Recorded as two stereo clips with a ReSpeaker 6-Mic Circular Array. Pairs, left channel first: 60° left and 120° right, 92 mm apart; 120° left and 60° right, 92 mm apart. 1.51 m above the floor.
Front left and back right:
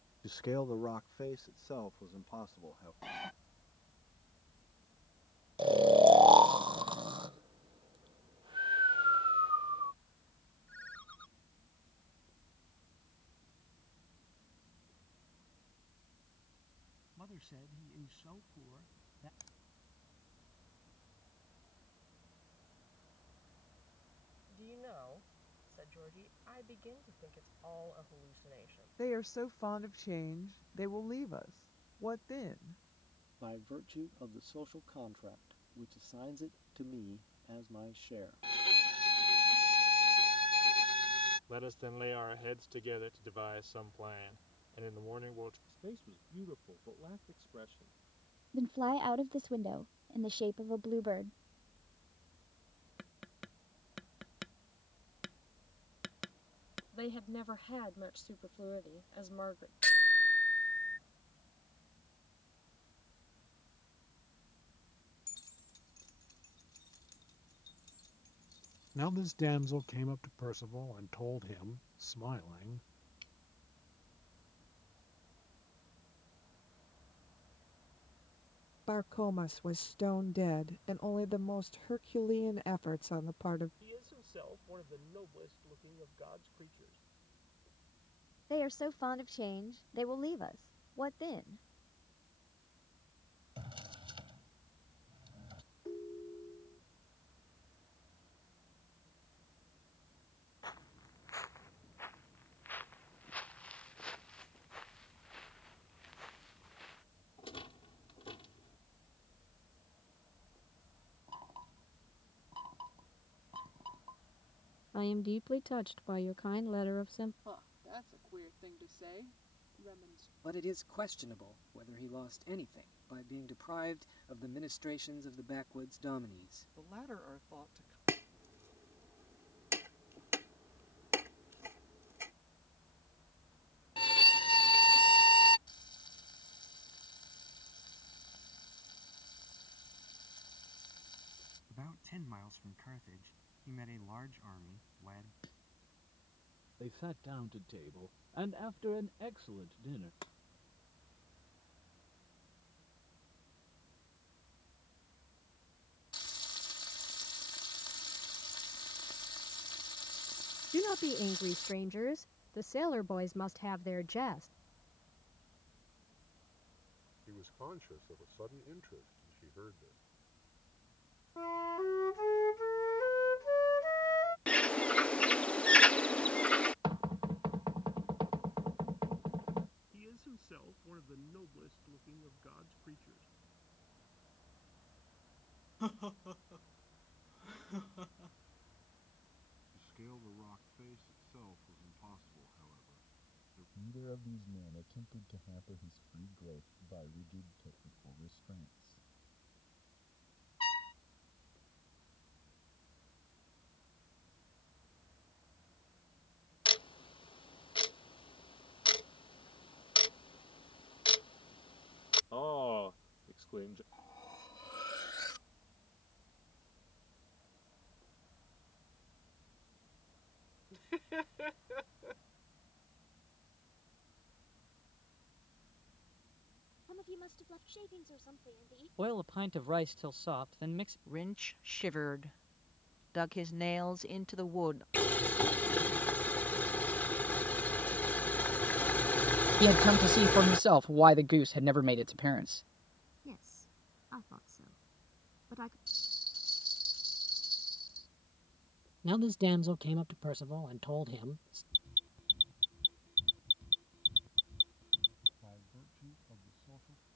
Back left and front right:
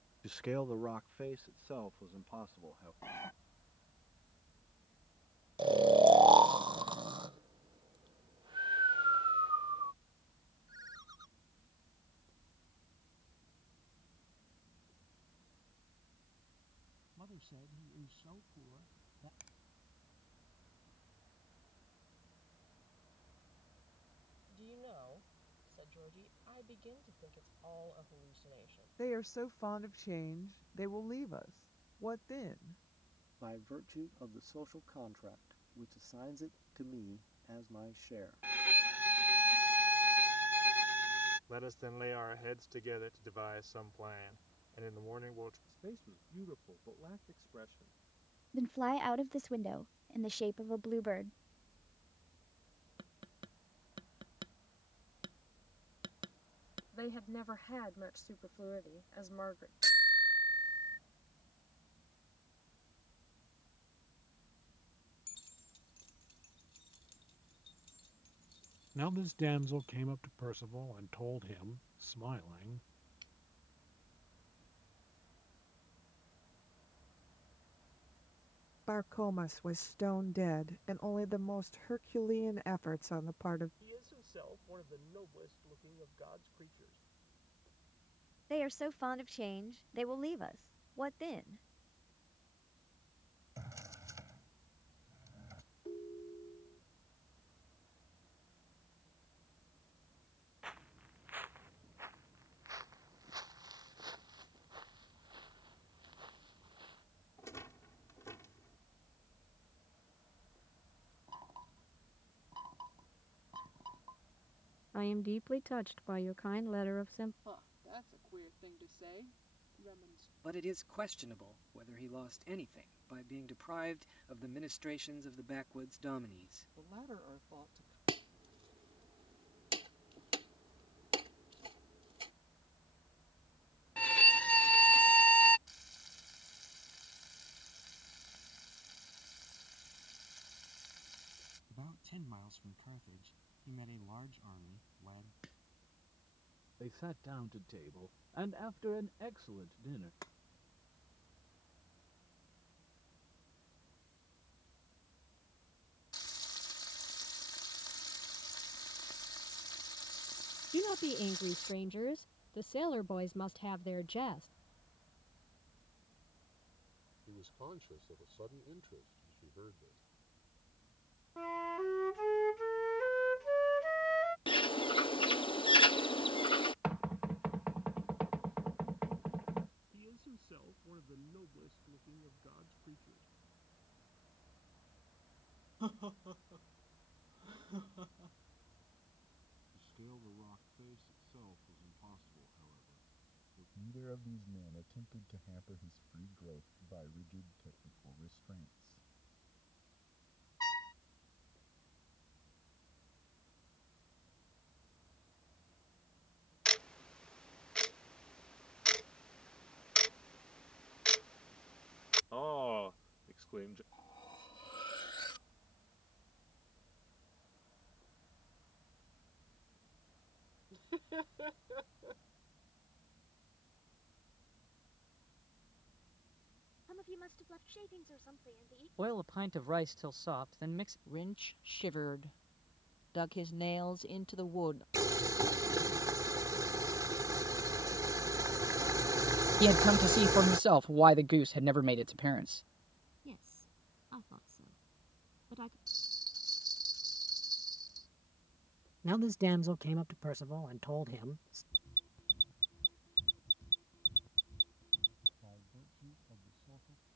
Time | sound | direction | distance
0.2 | a man speaking | 25° left | ?
3.0 | a cat meowing | 150° left | ?
5.6 | snoring | 90° right | ?
10.7 | a ringtone | 10° right | ?
17.2 | a man speaking | 35° right | ?
19.4 | a finger snap | 20° left | ?
24.5 | a woman speaking | 50° right | ?
29.0 | a woman speaking | 85° left | ?
33.4 | a man speaking | 110° right | ?
38.4 | a violin | 130° right | ?
41.5 | a man speaking | 105° right | ?
45.7 | a man speaking | 110° right | ?
48.5 | a woman speaking | 150° right | ?
53.0 | tapping | 25° right | ?
56.9 | a woman speaking | 65° left | ?
59.8 | a bicycle bell | 15° right | ?
65.3 | keys jangling | 105° left | ?
69.0 | a man speaking | 10° left | ?
73.2 | a finger snap | 95° right | ?
78.9 | a woman speaking | 55° left | ?
83.8 | a man speaking | 95° right | ?
88.5 | a woman speaking | 25° left | ?
93.6 | a drawer | 115° right | ?
95.8 | a ringtone | 105° left | ?
100.6 | footsteps | 25° left | ?
107.4 | a rattle | 60° left | ?
111.3 | knocking | 95° right | ?
114.9 | a woman speaking | 50° left | ?
117.5 | a woman speaking | 85° right | ?
120.4 | a man speaking | 25° left | ?
126.8 | a man speaking | 35° right | ?
128.1 | chopping | 60° right | ?
134.0 | a violin | 45° left | ?
135.7 | frying | 30° left | ?
141.7 | a man speaking | 55° right | ?
145.4 | chopping | 25° left | ?
146.8 | a man speaking | 110° right | ?
150.2 | chopping | 75° left | ?
156.1 | frying | 85° left | ?
160.7 | a woman speaking | 115° left | ?
167.3 | a man speaking | 50° right | ?
171.4 | a flute | 35° left | ?
174.5 | a bird | 140° left | ?
176.8 | knocking | 135° right | ?
179.9 | a man speaking | 35° right | ?
185.8 | laughter | 30° right | ?
189.7 | a man speaking | 45° right | ?
193.8 | a man speaking | 40° left | ?
200.6 | a trumpet | 75° left | ?
206.7 | ticking | 40° left | ?
212.3 | a man speaking | 40° left | ?
213.9 | cutlery clinking | 95° left | ?
220.7 | laughter | 30° right | ?
226.9 | a woman speaking | 45° left | ?
229.0 | a man speaking | 105° right | ?
231.1 | a woman speaking | 145° left | ?
234.9 | boiling | 10° right | ?
239.6 | a man speaking | 85° right | ?
243.2 | a woman speaking | 65° right | ?
245.9 | a bell | 100° right | ?
249.0 | a man speaking | 120° right | ?
251.7 | an alarm | 175° left | ?
255.4 | a man speaking | 35° right | ?